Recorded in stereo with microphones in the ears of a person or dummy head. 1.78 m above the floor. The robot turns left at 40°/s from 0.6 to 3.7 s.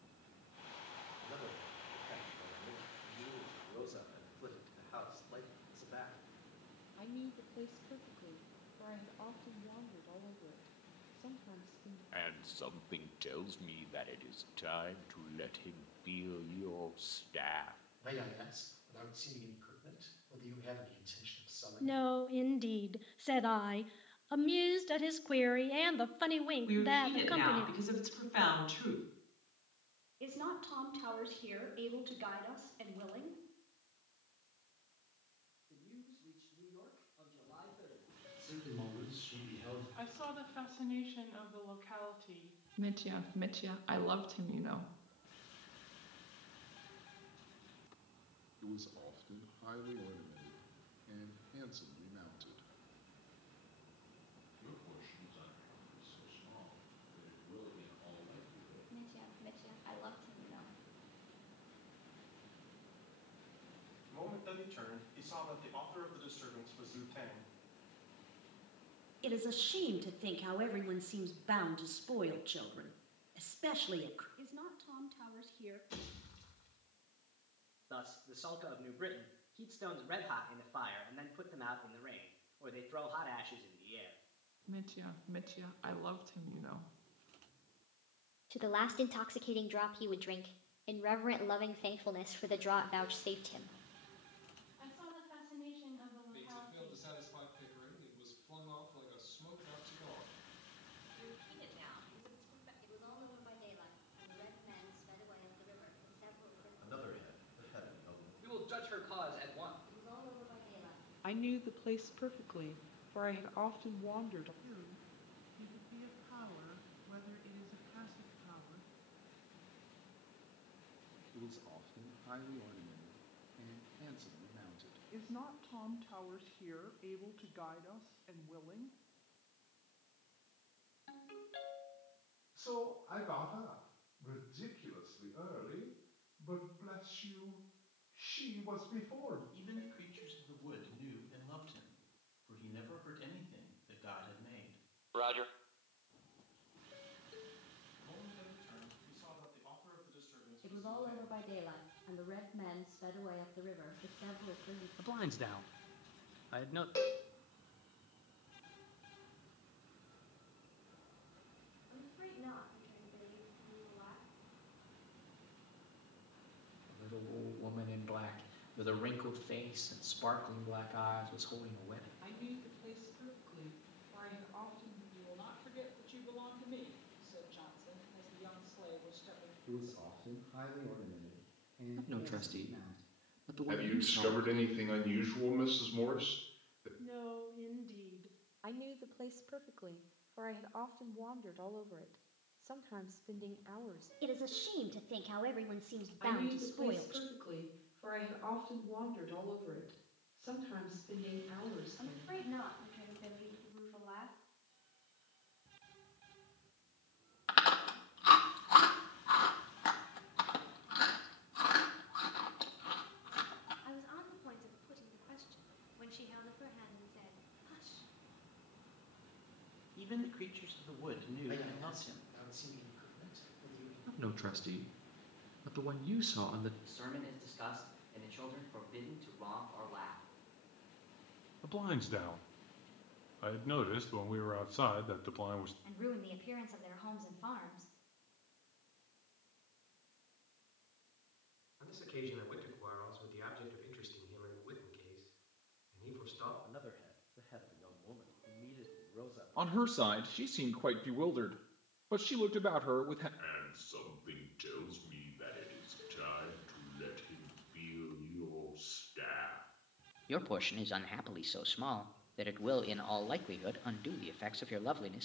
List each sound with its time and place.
1.2 s a man speaking: 35° right (ahead or behind), 3.5 m; by 6.2 s 65° left (ahead or behind), 3.5 m
7.0 s a woman speaking: 50° left (ahead or behind), 1.1 m
12.1 s a man speaking: 20° left (ahead or behind), 0.7 m
18.0 s a man speaking: 5° left (ahead or behind), 7 m
21.8 s a woman speaking: centre (ahead or behind), 0.7 m
26.7 s a woman speaking: 80° left, 5 m
30.2 s a woman speaking: 40° right (ahead or behind), 2.5 m
35.7 s a man speaking: 20° left (ahead or behind), 5.5 m
38.4 s a man speaking: centre (ahead or behind), 6 m
40.0 s a woman speaking: 10° left (ahead or behind), 2.5 m
42.8 s a woman speaking: 70° right (ahead or behind), 1.1 m
48.6 s a man speaking: 65° right (ahead or behind), 1.4 m
54.6 s a man speaking: 35° left (ahead or behind), 7 m
58.9 s a woman speaking: 35° left (ahead or behind), 1.8 m
64.1 s a man speaking: 5° left (ahead or behind), 9.5 m
69.2 s a woman speaking: 45° right (ahead or behind), 1.0 m
74.4 s a woman speaking: 50° right (ahead or behind), 1.2 m
75.9 s a pop: 65° left (ahead or behind), 3 m
77.9 s a man speaking: 15° right (ahead or behind), 2.0 m
84.7 s a woman speaking: 80° right, 0.8 m
88.5 s a woman speaking: 35° left (ahead or behind), 0.5 m
94.8 s a woman speaking: 10° right (ahead or behind), 7 m
96.3 s a man speaking: 25° left (ahead or behind), 9.5 m
101.1 s a woman speaking: 20° right (ahead or behind), 4 m
102.8 s a woman speaking: 60° left (ahead or behind), 6 m
106.8 s a man speaking: 85° left, 6.5 m
108.4 s a man speaking: 20° right (ahead or behind), 3.5 m
109.8 s a woman speaking: 10° right (ahead or behind), 3.5 m
111.2 s a woman speaking: 40° left (ahead or behind), 0.8 m
114.6 s a woman speaking: 70° right (ahead or behind), 1.7 m
121.3 s a man speaking: 25° right (ahead or behind), 0.9 m
125.1 s a woman speaking: 5° left (ahead or behind), 0.8 m
131.1 s a ringtone: 65° left (ahead or behind), 3.5 m
132.6 s a man speaking: 20° left (ahead or behind), 6 m
139.5 s a man speaking: 35° left (ahead or behind), 4.5 m
145.1 s a man speaking: 35° right (ahead or behind), 0.6 m
148.0 s a man speaking: 25° left (ahead or behind), 9.5 m
150.6 s a woman speaking: 75° left (ahead or behind), 1.7 m
155.0 s a man speaking: 75° left (ahead or behind), 0.7 m
156.9 s a cowbell: 20° left (ahead or behind), 1.7 m
161.9 s a woman speaking: 50° left (ahead or behind), 6 m
166.9 s a man speaking: 80° left, 3 m
172.2 s a woman speaking: 15° right (ahead or behind), 5.5 m
175.1 s a woman speaking: 30° left (ahead or behind), 3.5 m
179.7 s a man speaking: 40° right (ahead or behind), 2.5 m
182.0 s a man speaking: 50° right (ahead or behind), 1.4 m
183.7 s a man speaking: 5° right (ahead or behind), 4.5 m
187.0 s a woman speaking: 15° right (ahead or behind), 2.5 m
188.6 s a woman speaking: 15° right (ahead or behind), 0.8 m
194.2 s a woman speaking: 65° right (ahead or behind), 0.8 m
196.2 s a woman speaking: 5° left (ahead or behind), 9 m
202.0 s a woman speaking: 5° left (ahead or behind), 9.5 m
207.5 s chewing: 55° left (ahead or behind), 1.4 m
213.8 s a woman speaking: 75° left (ahead or behind), 3.5 m
220.0 s a man speaking: 20° left (ahead or behind), 2 m
221.4 s a man speaking: 55° left (ahead or behind), 8.5 m
224.1 s a man speaking: 60° right (ahead or behind), 1.1 m
226.8 s a man speaking: 10° right (ahead or behind), 4.5 m
231.6 s a man speaking: 30° left (ahead or behind), 0.9 m
235.8 s a woman speaking: 40° left (ahead or behind), 3 m
241.8 s a man speaking: 85° left, 7 m
246.6 s a man speaking: 15° left (ahead or behind), 1.4 m
249.6 s a man speaking: 20° right (ahead or behind), 0.6 m
253.4 s a man speaking: 75° left (ahead or behind), 6 m
260.3 s a man speaking: centre (ahead or behind), 0.8 m